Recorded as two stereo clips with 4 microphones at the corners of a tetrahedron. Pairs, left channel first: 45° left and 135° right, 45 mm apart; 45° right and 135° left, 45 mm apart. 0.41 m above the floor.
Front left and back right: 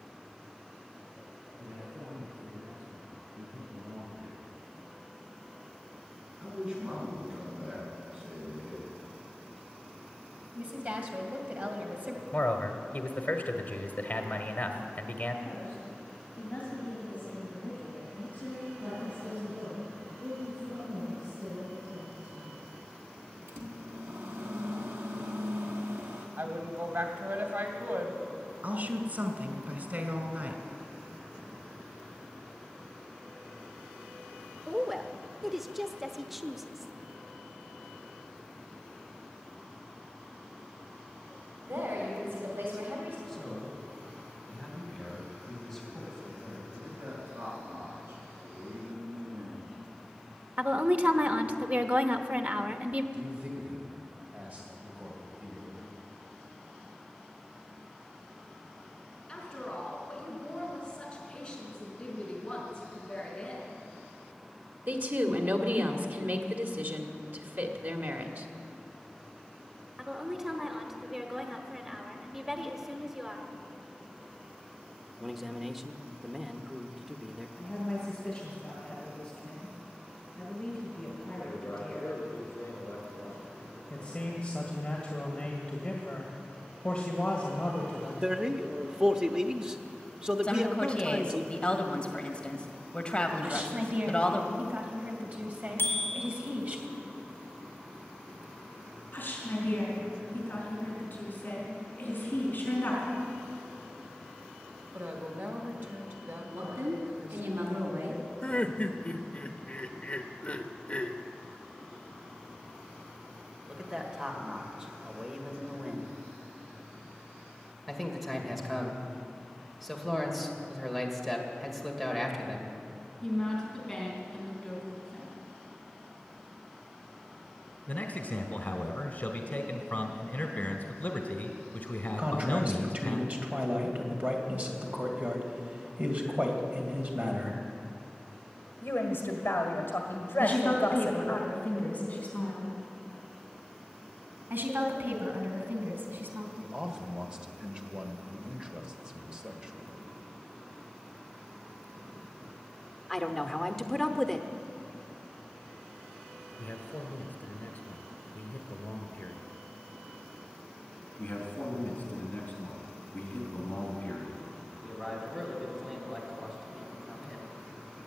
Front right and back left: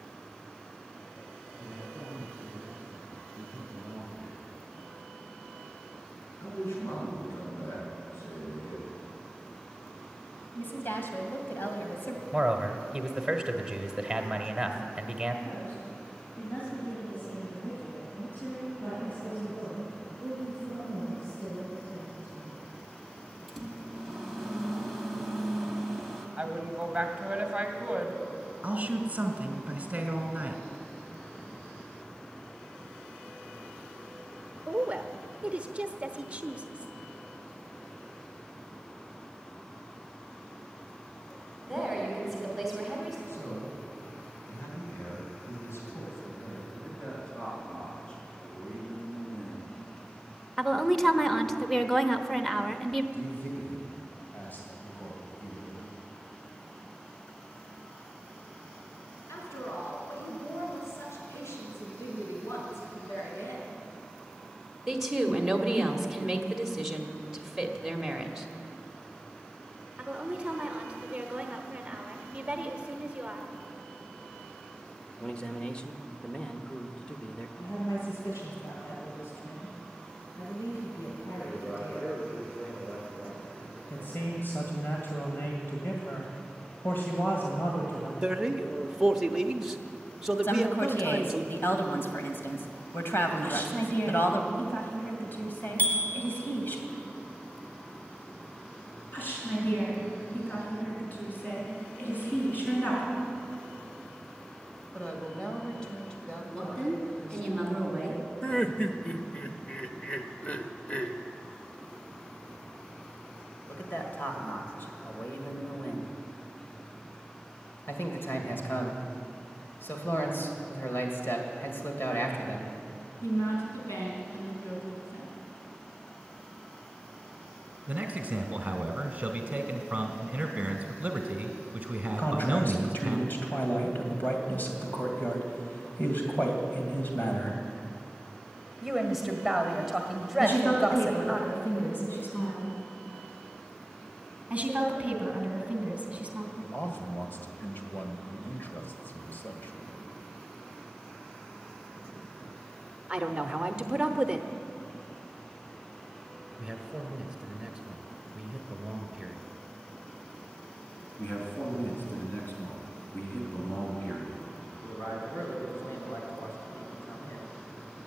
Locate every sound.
1.6 s a man speaking: 150° right, 6 m
6.4 s a man speaking: 70° right, 5 m
10.6 s a woman speaking: 85° right, 2 m
12.3 s a man speaking: 65° left, 1.3 m
15.4 s a woman speaking: straight ahead, 3 m
18.8 s a woman speaking: 95° right, 6.5 m
23.5 s a microwave: 135° right, 1.7 m
26.4 s a woman speaking: 155° right, 2.5 m
28.6 s a woman speaking: 170° right, 1.9 m
34.7 s a woman speaking: 150° left, 1.0 m
41.7 s a woman speaking: 140° right, 2.5 m
43.3 s a man speaking: 40° right, 3.5 m
46.7 s a man speaking: 115° right, 5.5 m
50.6 s a woman speaking: 125° right, 0.9 m
53.1 s a man speaking: 85° right, 2 m
59.3 s a woman speaking: 25° right, 4.5 m
64.9 s a woman speaking: 145° right, 1.7 m
70.0 s a woman speaking: 160° left, 1.2 m
75.2 s a man speaking: 60° right, 0.9 m
77.6 s a woman speaking: 30° right, 7 m
81.5 s a man speaking: 20° left, 5 m
83.9 s a man speaking: 15° right, 1.7 m
88.2 s a man speaking: 160° right, 0.8 m
90.4 s a woman speaking: 20° right, 1.9 m
93.4 s a woman speaking: 85° right, 3 m
95.8 s a bicycle bell: 10° left, 2.5 m
99.1 s a woman speaking: straight ahead, 5 m
104.9 s a woman speaking: 110° right, 1.8 m
106.5 s a woman speaking: 120° right, 4 m
108.4 s laughter: straight ahead, 1.0 m
113.7 s a man speaking: 70° right, 2 m
117.9 s a man speaking: 45° right, 2.5 m
123.2 s a woman speaking: 35° right, 4.5 m
127.9 s a man speaking: 80° left, 1.2 m
132.2 s a man speaking: 85° right, 2.5 m
138.8 s a woman speaking: 50° left, 1.6 m
140.4 s a woman speaking: 10° right, 4 m
144.5 s a woman speaking: 160° right, 2.5 m
146.5 s a man speaking: 70° right, 1.6 m
153.1 s a woman speaking: 120° left, 0.9 m
156.6 s a man speaking: 65° left, 1.7 m
161.2 s a man speaking: 5° right, 3.5 m
164.8 s a man speaking: 55° right, 3.5 m